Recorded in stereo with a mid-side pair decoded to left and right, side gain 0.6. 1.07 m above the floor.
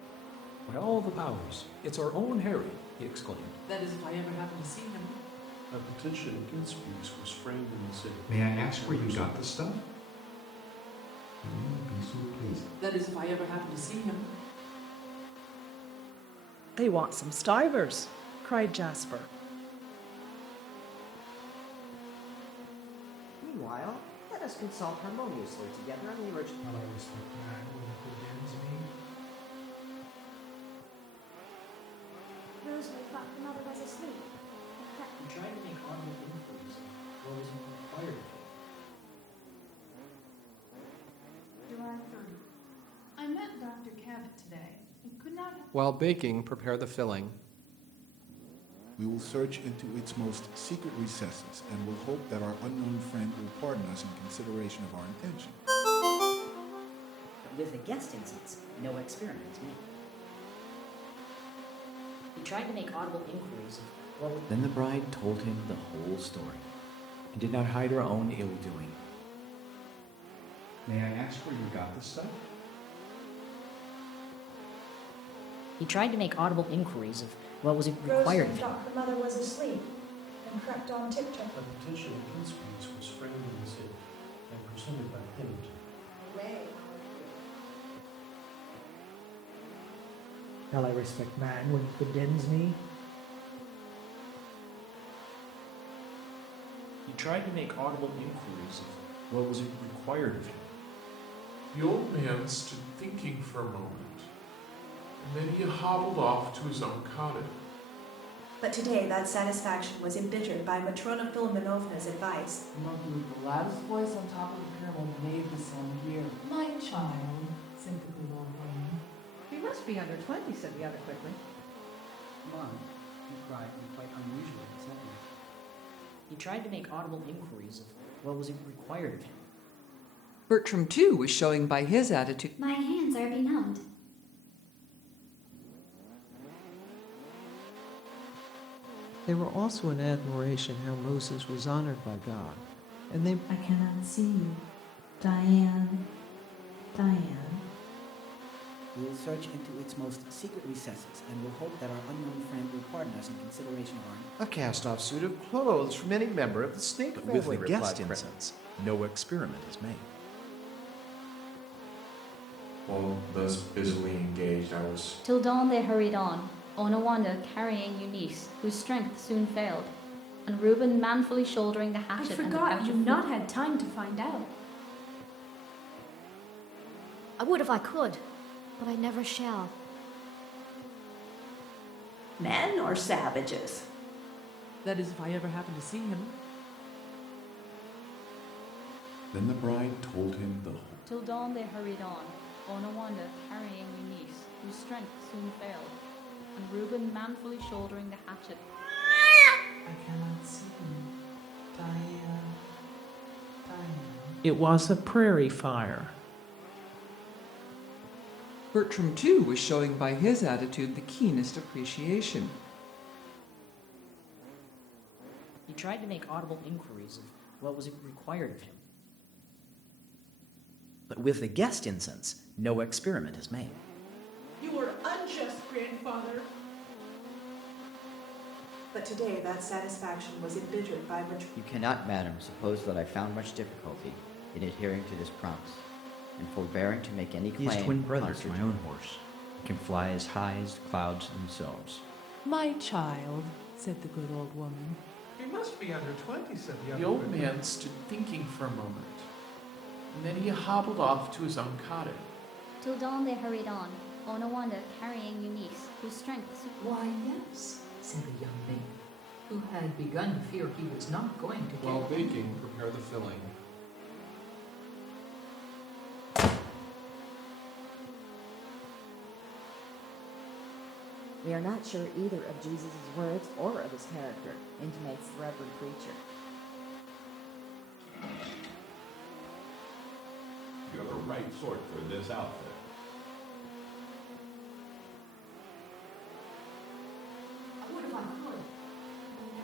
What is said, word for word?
By all the powers, it's our own Harry, he exclaimed. That is if I ever happen to see him. A petition against Beast was framed in the city. May I ask where you got the stuff? Be so pleased. That is if I ever happen to see him. They want some stivers, cried Jasper. Meanwhile, let us consult harmoniously together on the original. Well, I respect that when it begins me. Those may thought the mother was asleep. We tried to make audible inquiries of what was required of him. July thirtieth. I met Doctor Cabot today. He could not have... While baking, prepare the filling. We will search into its most secret recesses and will hope that our unknown friend will pardon us in consideration of our intention. But with the guest incense, no experiment is made. He tried to make audible inquiries of what would... Then the bride told him the whole story, and did not hide her own ill-doing. May I ask where you got this stuff? He tried to make audible inquiries of what was required of him. Thought the mother was asleep and crept on tiptoe. A petition against Beast was framed in the city and presented by Pennington. Way. Shall I respect man when he condemns me? He tried to make audible inquiries of what was required of him. The old man stood thinking for a moment, and then he hobbled off to his own cottage. But today that satisfaction was embittered by Matrona Filimonovna's advice. Monkey with the loudest voice on top of the pyramid made the sound hear. My child, sympathy Lord William. He must be under twenty, said the other quickly. Monk, he cried in quite unusual excitement. He tried to make audible inquiries of what was required of him. Bertram, too, was showing by his attitude. My hands are benumbed. They were also in admiration how Moses was honored by God, and they... I cannot see you. Diane. Diane. We will search into its most secret recesses, and will hope that our unknown friend will pardon us in consideration of our... A cast-off suit of clothes from any member of the snake family. With the guest incense, no experiment is made. While thus busily engaged, I was... Till dawn they hurried on, Onawandah carrying Eunice, whose strength soon failed, and Reuben manfully shouldering the hatchet. I forgot and the you've not had time to find out. I would if I could, but I never shall. Men or savages? That is, if I ever happen to see him. Then the bride told him the whole. Till dawn they hurried on, Onawandah carrying Eunice, whose strength soon failed, and Reuben manfully shouldering the hatchet. I cannot see you. Diane. Diane. It was a prairie fire. Bertram, too, was showing by his attitude the keenest appreciation. He tried to make audible inquiries of what was required of him. But with the guest incense, no experiment is made. You are unjust, grandfather. But today that satisfaction was embittered by Matrona. You cannot, madam, suppose that I found much difficulty in adhering to this promise, and forbearing to make any claim. These twin brothers, my own horse, can fly as high as the clouds themselves. My child, said the good old woman. He must be under twenty, said the other. The old man stood thinking for a moment, and then he hobbled off to his own cottage. Till dawn they hurried on, Onawandah carrying Eunice, whose strength... Why, yes, said the young maiden, who had begun to fear he was not going to get... While baking, prepare the filling. We are not sure either of Jesus' words or of his character, intimates the Reverend Preacher. You're the right sort for this outfit.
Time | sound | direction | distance
0.7 | a man speaking | 50° left | 1.1 m
3.7 | a woman speaking | 60° left | 2.5 m
5.7 | a man speaking | 50° right | 2.5 m
8.3 | a man speaking | 45° left | 3 m
11.4 | a man speaking | 50° left | 3 m
12.8 | a woman speaking | 55° right | 3.5 m
16.8 | a woman speaking | 35° right | 0.6 m
23.4 | a man speaking | 55° left | 1.0 m
26.6 | a man speaking | 55° left | 3 m
32.6 | a woman speaking | 45° right | 2.5 m
35.2 | a man speaking | 65° left | 2 m
41.7 | a woman speaking | 60° left | 2.5 m
45.7 | a man speaking | 55° right | 0.5 m
49.0 | a man speaking | 45° right | 0.9 m
55.7 | a ringtone | 5° left | 0.5 m
57.4 | a man speaking | 20° right | 1.8 m
62.4 | a man speaking | 15° right | 2 m
64.5 | a man speaking | 30° right | 1.2 m
70.9 | a man speaking | 65° right | 1.7 m
75.8 | a man speaking | 55° left | 0.6 m
78.0 | a woman speaking | 65° right | 3.5 m
81.5 | a man speaking | 50° right | 3.5 m
86.2 | a woman speaking | 65° right | 3 m
90.7 | a man speaking | 70° right | 0.6 m
97.1 | a man speaking | 65° right | 1.4 m
101.7 | a woman speaking | 50° right | 3 m
108.6 | a woman speaking | 60° right | 2.0 m
112.7 | a woman speaking | 65° left | 1.8 m
116.4 | a woman speaking | 65° left | 2.5 m
119.5 | a woman speaking | 50° right | 1.1 m
122.5 | a man speaking | 65° right | 1.8 m
126.3 | a man speaking | 40° right | 1.4 m
130.5 | a woman speaking | 55° left | 0.5 m
132.6 | a woman speaking | 60° left | 1.7 m
139.3 | a woman speaking | 20° left | 0.5 m
143.5 | a woman speaking | 70° left | 1.0 m
148.9 | a man speaking | 20° right | 1.1 m
154.4 | a man speaking | 30° right | 0.9 m
157.2 | a man speaking | 40° right | 0.5 m
162.9 | a man speaking | 55° right | 2.5 m
165.2 | a woman speaking | 5° left | 1.3 m
172.2 | a woman speaking | 5° left | 1.4 m
177.4 | a woman speaking | 55° right | 0.6 m
182.4 | a woman speaking | 15° left | 1.9 m
184.8 | a woman speaking | 15° left | 0.6 m
189.3 | a man speaking | 45° left | 1.5 m
191.1 | a woman speaking | 35° left | 1.0 m
197.6 | a cat meowing | 40° right | 0.8 m
199.8 | a woman speaking | 50° right | 3.5 m
204.4 | a woman speaking | 10° right | 0.7 m
208.7 | a woman speaking | 50° left | 0.6 m
215.7 | a man speaking | 60° left | 0.8 m
221.1 | a man speaking | 10° right | 0.6 m
224.6 | a woman speaking | 60° right | 3 m
228.9 | a woman speaking | 45° right | 2.5 m
231.6 | a man speaking | 55° left | 0.8 m
237.6 | a man speaking | 5° right | 0.8 m
242.4 | a woman speaking | 30° left | 0.6 m
245.4 | a woman speaking | 30° left | 2 m
246.9 | a woman speaking | 40° right | 1.4 m
252.8 | a woman speaking | 5° left | 1.0 m
256.8 | a woman speaking | 45° right | 3 m
261.8 | a man speaking | 65° right | 1.9 m
266.4 | a gunshot | 40° left | 0.9 m
271.4 | a woman speaking | 30° right | 0.6 m
278.0 | a drawer | 60° left | 2 m
280.9 | a man speaking | 45° right | 1.7 m
287.8 | a woman speaking | 65° right | 3.5 m